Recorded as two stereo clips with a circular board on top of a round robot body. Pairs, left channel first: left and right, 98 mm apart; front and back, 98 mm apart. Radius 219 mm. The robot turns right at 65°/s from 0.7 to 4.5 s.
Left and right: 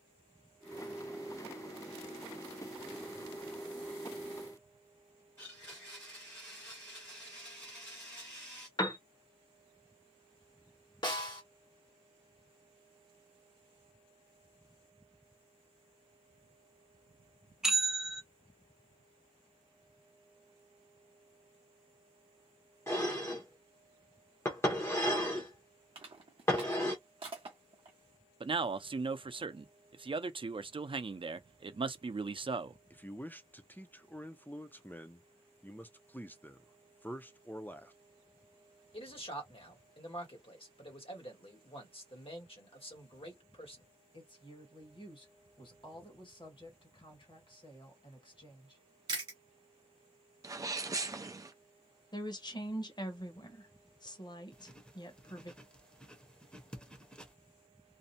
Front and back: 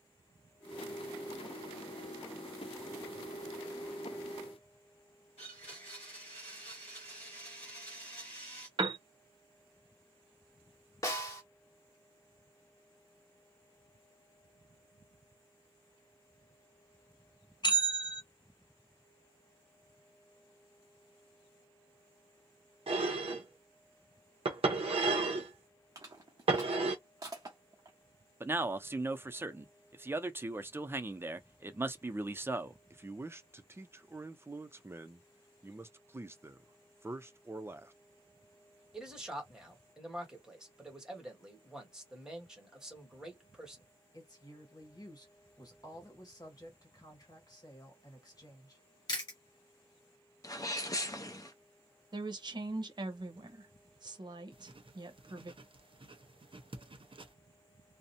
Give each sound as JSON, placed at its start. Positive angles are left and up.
{"t": 5.4, "sound": "a blender", "azimuth_deg": 25, "distance_m": 1.1}
{"t": 8.8, "sound": "a piano", "azimuth_deg": 140, "distance_m": 0.7}
{"t": 11.0, "sound": "a snare drum", "azimuth_deg": 55, "distance_m": 1.4}
{"t": 17.6, "sound": "a bell", "azimuth_deg": -10, "distance_m": 0.7}
{"t": 22.9, "sound": "dishes clattering", "azimuth_deg": 155, "distance_m": 0.5}
{"t": 25.9, "sound": "crushing", "azimuth_deg": -125, "distance_m": 0.5}
{"t": 28.4, "sound": "a man speaking", "azimuth_deg": -115, "distance_m": 0.6}
{"t": 32.9, "sound": "a man speaking", "azimuth_deg": 145, "distance_m": 0.7}
{"t": 38.9, "sound": "a man speaking", "azimuth_deg": 100, "distance_m": 1.5}
{"t": 44.1, "sound": "a woman speaking", "azimuth_deg": 50, "distance_m": 1.5}
{"t": 49.1, "sound": "chewing", "azimuth_deg": -45, "distance_m": 1.3}
{"t": 50.4, "sound": "a sneeze", "azimuth_deg": -45, "distance_m": 0.5}
{"t": 52.1, "sound": "a woman speaking", "azimuth_deg": 135, "distance_m": 0.9}
{"t": 54.5, "sound": "writing", "azimuth_deg": 170, "distance_m": 0.8}